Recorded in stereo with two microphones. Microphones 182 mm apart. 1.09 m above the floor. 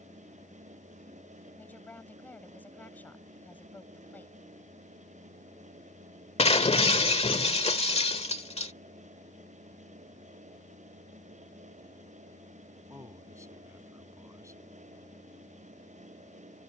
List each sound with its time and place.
1.6 s a woman speaking: 10° left (ahead or behind)
6.4 s breaking glass: 35° left (ahead or behind)
12.9 s a man speaking: 15° right (ahead or behind)